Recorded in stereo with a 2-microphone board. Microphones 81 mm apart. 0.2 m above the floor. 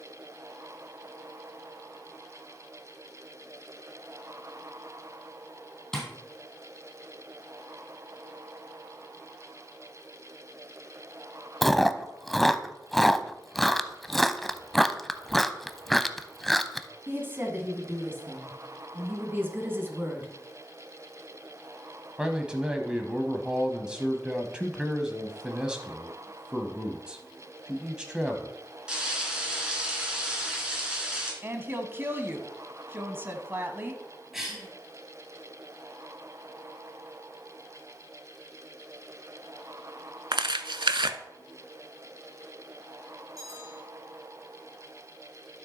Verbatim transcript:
He had said that he would do this thing, and he would be as good as his word. Finally tonight we have overhauled and served out two pairs of Finesco fur boots to each traveler. And he'll kill you, Joan said flatly.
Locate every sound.
5.9 s tapping: 5° left (ahead or behind), 3.5 m
11.6 s chewing: 5° left (ahead or behind), 0.5 m
17.1 s a woman speaking: 25° right (ahead or behind), 2 m
22.2 s a man speaking: 10° right (ahead or behind), 1.0 m
28.9 s frying: 10° right (ahead or behind), 3 m
31.4 s a woman speaking: 25° right (ahead or behind), 1.2 m
34.3 s a cough: 5° right (ahead or behind), 3.5 m
40.3 s tearing paper: 70° right (ahead or behind), 0.6 m
43.4 s a bell: 50° right (ahead or behind), 4 m